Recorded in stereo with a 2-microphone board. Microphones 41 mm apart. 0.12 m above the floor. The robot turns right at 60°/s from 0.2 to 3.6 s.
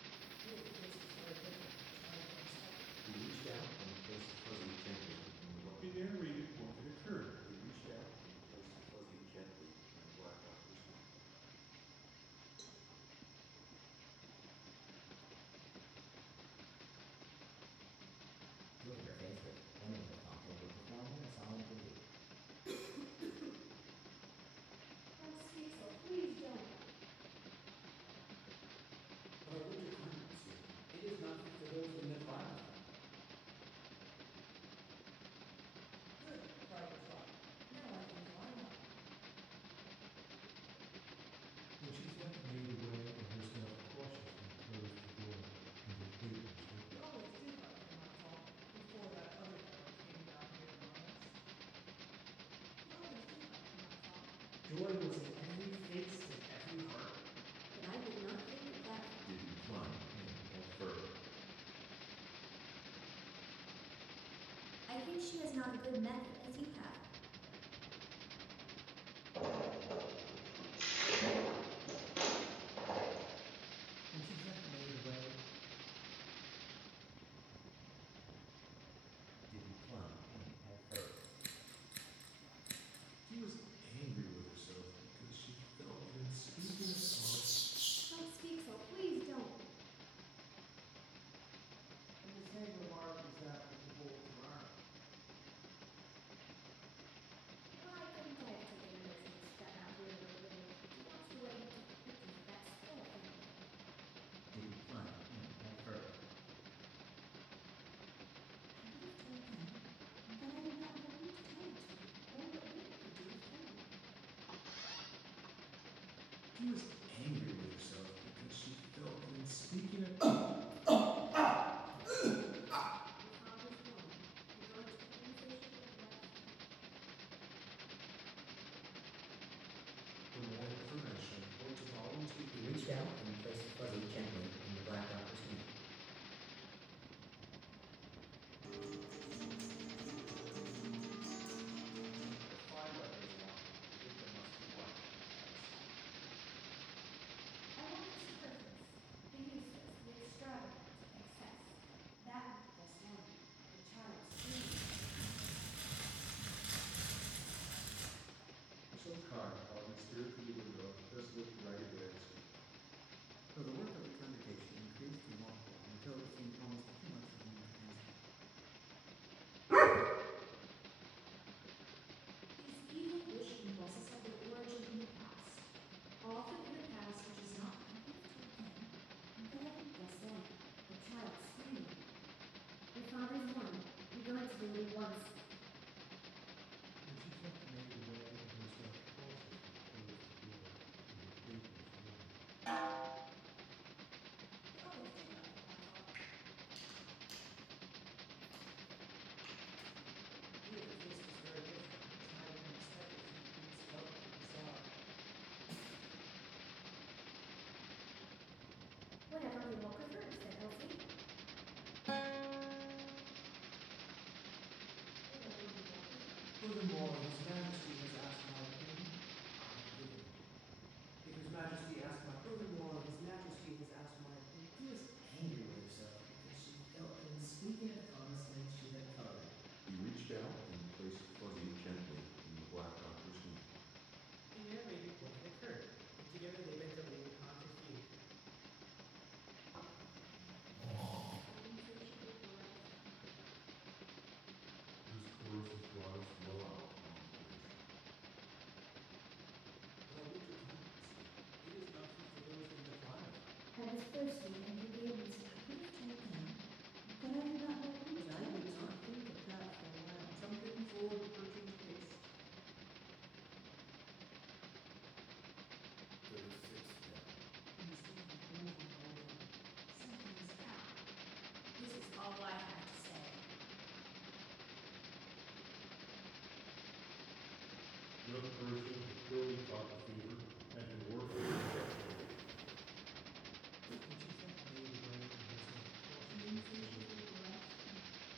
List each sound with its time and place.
0.4 s a man speaking: 120° right, 2.5 m; by 2.9 s 25° left, 2.5 m
3.1 s a man speaking: 20° right (ahead or behind), 1.4 m; by 5.7 s 15° right (ahead or behind), 1.4 m
5.8 s a man speaking: 15° left (ahead or behind), 1.8 m
7.5 s a man speaking: 10° left (ahead or behind), 3 m
12.6 s a cowbell: 10° right (ahead or behind), 0.6 m
18.8 s a man speaking: 5° right (ahead or behind), 2 m
22.6 s a cough: 5° left (ahead or behind), 1.3 m
25.2 s a woman speaking: 60° left (ahead or behind), 3 m
29.5 s a man speaking: 40° left (ahead or behind), 2 m
36.2 s a woman speaking: 35° left (ahead or behind), 2.5 m
41.8 s a man speaking: 10° right (ahead or behind), 2.5 m
46.9 s a woman speaking: 40° left (ahead or behind), 1.8 m
52.9 s a woman speaking: 5° left (ahead or behind), 1.8 m
54.6 s a man speaking: 45° left (ahead or behind), 1.8 m
57.8 s a woman speaking: 20° right (ahead or behind), 1.2 m
59.3 s a man speaking: 40° left (ahead or behind), 1.7 m
64.9 s a woman speaking: centre (ahead or behind), 1.3 m
69.3 s a splash: 25° left (ahead or behind), 2 m
74.1 s a man speaking: 25° left (ahead or behind), 1.2 m
79.5 s a man speaking: 15° right (ahead or behind), 2 m
80.9 s scissors: 45° left (ahead or behind), 0.7 m
83.3 s a man speaking: 40° left (ahead or behind), 1.6 m
86.6 s a bird: 55° left (ahead or behind), 3 m
88.1 s a woman speaking: 15° left (ahead or behind), 1.1 m
92.2 s a man speaking: 25° left (ahead or behind), 3 m
97.8 s a woman speaking: 45° left (ahead or behind), 2.0 m
104.5 s a man speaking: 25° left (ahead or behind), 1.1 m
108.8 s a woman speaking: 20° left (ahead or behind), 1.7 m
114.5 s a squeak: 85° left, 0.6 m
116.5 s a man speaking: 25° left (ahead or behind), 1.5 m
120.2 s a shout: 10° right (ahead or behind), 1.8 m
123.2 s a woman speaking: 10° left (ahead or behind), 1.4 m
125.0 s a woman speaking: 50° left (ahead or behind), 2.5 m
130.3 s a man speaking: 10° right (ahead or behind), 1.7 m
132.5 s a man speaking: 5° right (ahead or behind), 1.9 m
138.6 s a guitar: 60° left (ahead or behind), 1.4 m
142.4 s a man speaking: 40° left (ahead or behind), 2.5 m
147.8 s a woman speaking: 55° left (ahead or behind), 3 m
152.7 s a woman speaking: 35° left (ahead or behind), 2.5 m
154.3 s crumpling: 30° right (ahead or behind), 1.0 m
158.9 s a man speaking: 20° left (ahead or behind), 2 m
163.6 s a man speaking: 20° left (ahead or behind), 1.2 m
169.7 s a dog barking: 15° right (ahead or behind), 0.6 m
172.6 s a woman speaking: 15° right (ahead or behind), 1.3 m
177.8 s a woman speaking: 5° right (ahead or behind), 2 m
180.0 s a woman speaking: 55° left (ahead or behind), 2.5 m
182.9 s a woman speaking: 40° left (ahead or behind), 1.7 m
187.1 s a man speaking: 15° right (ahead or behind), 2.5 m
192.7 s a snare drum: 30° left (ahead or behind), 2.5 m
194.7 s a woman speaking: 45° left (ahead or behind), 2 m
196.1 s a crack: centre (ahead or behind), 3 m
200.6 s a man speaking: 10° right (ahead or behind), 2.5 m
205.7 s a snare drum: 10° left (ahead or behind), 1.7 m
209.3 s a woman speaking: 45° left (ahead or behind), 2 m
212.1 s a guitar: 45° left (ahead or behind), 0.8 m
215.3 s a woman speaking: centre (ahead or behind), 2.5 m
216.6 s a woman speaking: 55° left (ahead or behind), 2.5 m
222.4 s a woman speaking: 5° left (ahead or behind), 1.8 m
224.8 s a man speaking: 35° left (ahead or behind), 2 m
229.9 s a man speaking: 35° left (ahead or behind), 2.0 m
234.5 s a man speaking: 10° right (ahead or behind), 1.4 m
239.7 s snoring: 5° left (ahead or behind), 2.5 m
241.5 s a woman speaking: 40° left (ahead or behind), 2.5 m
245.1 s a man speaking: 25° right (ahead or behind), 1.2 m
250.1 s a man speaking: 5° right (ahead or behind), 1.6 m
253.8 s a woman speaking: 55° left (ahead or behind), 2.5 m
255.5 s a woman speaking: 10° left (ahead or behind), 1.4 m
258.2 s a woman speaking: 30° left (ahead or behind), 1.2 m
260.4 s a woman speaking: 5° left (ahead or behind), 1.3 m
266.3 s a man speaking: centre (ahead or behind), 2.0 m
267.8 s a woman speaking: 30° left (ahead or behind), 2.5 m
271.8 s a woman speaking: 15° left (ahead or behind), 1.5 m
278.2 s a man speaking: 60° left (ahead or behind), 2.5 m
281.2 s a whoosh: 25° right (ahead or behind), 0.9 m
284.1 s a man speaking: 15° right (ahead or behind), 1.1 m
286.3 s a woman speaking: 10° left (ahead or behind), 1.8 m